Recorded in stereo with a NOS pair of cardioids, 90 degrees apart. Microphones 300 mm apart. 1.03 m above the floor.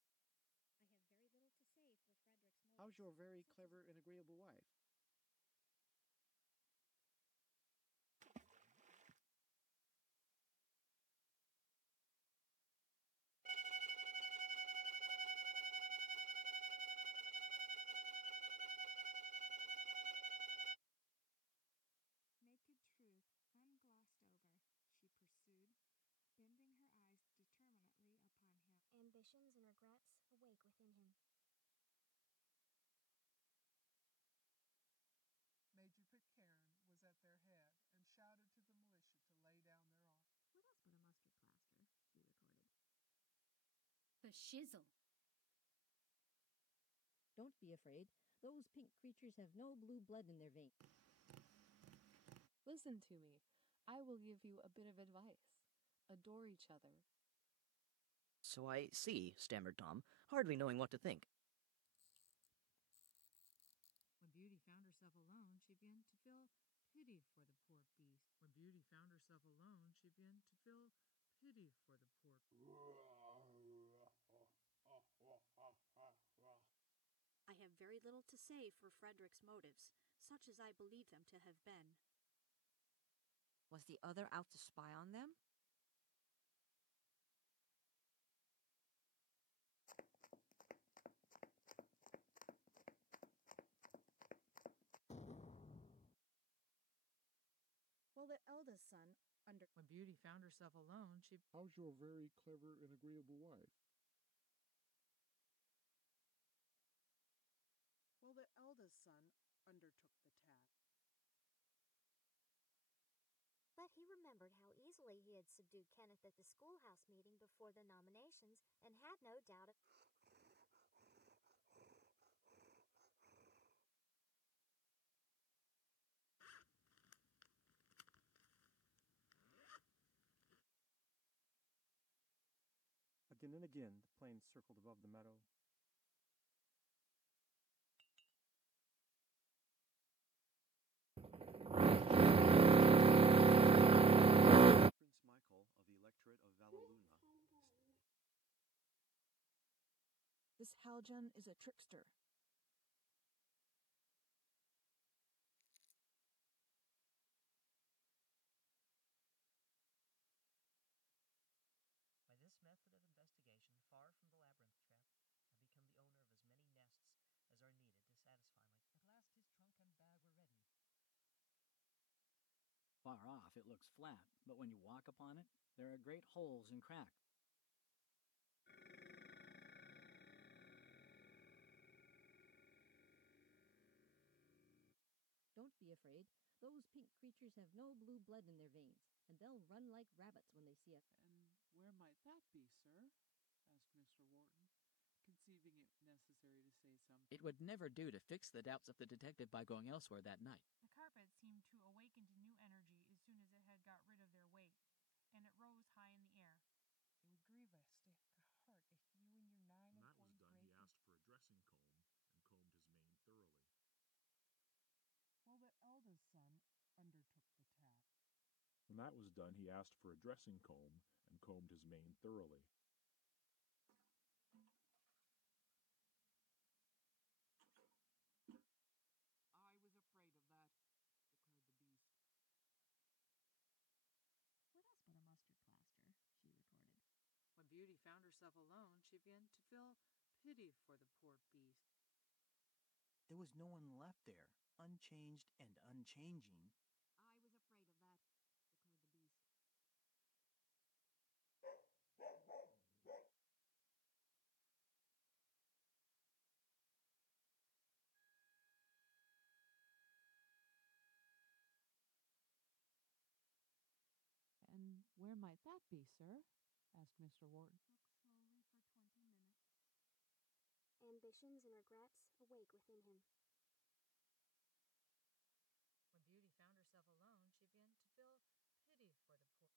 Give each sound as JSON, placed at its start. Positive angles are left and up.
{"t": 0.8, "sound": "a woman speaking", "azimuth_deg": 30}
{"t": 2.8, "sound": "a man speaking", "azimuth_deg": 0}
{"t": 8.2, "sound": "a splash", "azimuth_deg": -25}
{"t": 13.4, "sound": "a violin", "azimuth_deg": -25}
{"t": 22.4, "sound": "a woman speaking", "azimuth_deg": 25}
{"t": 28.9, "sound": "a woman speaking", "azimuth_deg": -70}
{"t": 35.7, "sound": "a woman speaking", "azimuth_deg": -10}
{"t": 40.5, "sound": "a woman speaking", "azimuth_deg": 45}
{"t": 44.2, "sound": "a woman speaking", "azimuth_deg": -60}
{"t": 47.4, "sound": "a woman speaking", "azimuth_deg": 25}
{"t": 50.8, "sound": "tapping", "azimuth_deg": -55}
{"t": 52.7, "sound": "a woman speaking", "azimuth_deg": -20}
{"t": 58.4, "sound": "a man speaking", "azimuth_deg": -65}
{"t": 61.9, "sound": "a camera shutter", "azimuth_deg": 60}
{"t": 64.2, "sound": "a woman speaking", "azimuth_deg": 25}
{"t": 68.4, "sound": "a woman speaking", "azimuth_deg": 45}
{"t": 72.5, "sound": "laughter", "azimuth_deg": -25}
{"t": 77.5, "sound": "a woman speaking", "azimuth_deg": -45}
{"t": 83.7, "sound": "a woman speaking", "azimuth_deg": -55}
{"t": 89.9, "sound": "running footsteps", "azimuth_deg": 25}
{"t": 95.1, "sound": "an explosion", "azimuth_deg": 20}
{"t": 98.2, "sound": "a woman speaking", "azimuth_deg": -35}
{"t": 99.8, "sound": "a woman speaking", "azimuth_deg": -45}
{"t": 101.5, "sound": "a man speaking", "azimuth_deg": -20}
{"t": 108.2, "sound": "a woman speaking", "azimuth_deg": 40}
{"t": 113.8, "sound": "a woman speaking", "azimuth_deg": 10}
{"t": 119.8, "sound": "breathing", "azimuth_deg": -35}
{"t": 126.4, "sound": "a zipper", "azimuth_deg": 55}
{"t": 133.3, "sound": "a man speaking", "azimuth_deg": -10}
{"t": 138.0, "sound": "a clink", "azimuth_deg": -20}
{"t": 141.2, "sound": "a drill", "azimuth_deg": -20}
{"t": 145.0, "sound": "a man speaking", "azimuth_deg": -65}
{"t": 146.7, "sound": "a child speaking", "azimuth_deg": -25}
{"t": 150.6, "sound": "a woman speaking", "azimuth_deg": -20}
{"t": 155.6, "sound": "crumpling", "azimuth_deg": 40}
{"t": 162.3, "sound": "a man speaking", "azimuth_deg": -55}
{"t": 168.9, "sound": "a man speaking", "azimuth_deg": 70}
{"t": 173.1, "sound": "a man speaking", "azimuth_deg": 70}
{"t": 178.7, "sound": "dishes clattering", "azimuth_deg": 35}
{"t": 185.6, "sound": "a woman speaking", "azimuth_deg": -50}
{"t": 191.1, "sound": "a woman speaking", "azimuth_deg": -55}
{"t": 197.3, "sound": "a man speaking", "azimuth_deg": 45}
{"t": 200.8, "sound": "a woman speaking", "azimuth_deg": -65}
{"t": 207.2, "sound": "a woman speaking", "azimuth_deg": 0}
{"t": 209.9, "sound": "a man speaking", "azimuth_deg": -55}
{"t": 215.5, "sound": "a woman speaking", "azimuth_deg": -30}
{"t": 218.9, "sound": "a man speaking", "azimuth_deg": 45}
{"t": 223.9, "sound": "a toilet flushing", "azimuth_deg": -65}
{"t": 229.5, "sound": "a woman speaking", "azimuth_deg": -5}
{"t": 234.7, "sound": "a woman speaking", "azimuth_deg": 45}
{"t": 237.6, "sound": "a woman speaking", "azimuth_deg": 55}
{"t": 243.3, "sound": "a man speaking", "azimuth_deg": 0}
{"t": 247.2, "sound": "a woman speaking", "azimuth_deg": 5}
{"t": 251.6, "sound": "a dog barking", "azimuth_deg": 30}
{"t": 258.1, "sound": "a flute", "azimuth_deg": -65}
{"t": 264.6, "sound": "a woman speaking", "azimuth_deg": -65}
{"t": 267.9, "sound": "a woman speaking", "azimuth_deg": 50}
{"t": 271.0, "sound": "a woman speaking", "azimuth_deg": 10}
{"t": 276.1, "sound": "a woman speaking", "azimuth_deg": -55}